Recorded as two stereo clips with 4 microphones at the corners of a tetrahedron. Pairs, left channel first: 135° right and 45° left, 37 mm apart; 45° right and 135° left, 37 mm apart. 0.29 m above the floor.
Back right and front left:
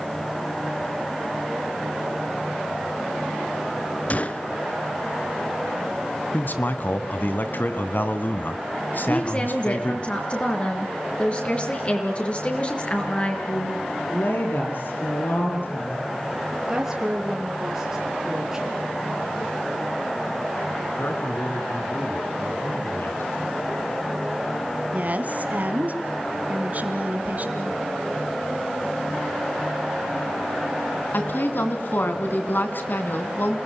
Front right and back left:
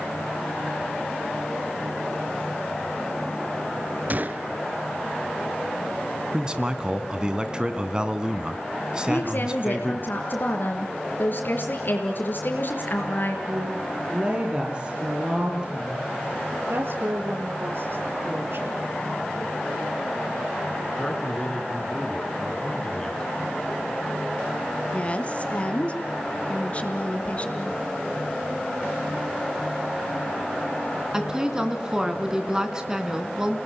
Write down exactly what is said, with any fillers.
Prince Michael of the Electorate of Valleluna sat on his favorite... He examined it from top to bottom, though scarcely able to distinguish its outline. Lay thus for a long time. That's where one loses the fortune. Yes, and? Murmured Chauvelin impatiently. I played on the floor with a black spaniel, well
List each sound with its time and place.
4.1 s a gunshot: 175° left, 0.8 m
6.3 s a man speaking: 160° right, 2.5 m
9.1 s a woman speaking: 75° right, 5.5 m
13.5 s a woman speaking: 160° right, 7.5 m
16.7 s a woman speaking: 125° left, 5 m
20.9 s a man speaking: 115° right, 3.5 m
24.9 s a woman speaking: 5° left, 3 m
31.1 s a woman speaking: 155° right, 3 m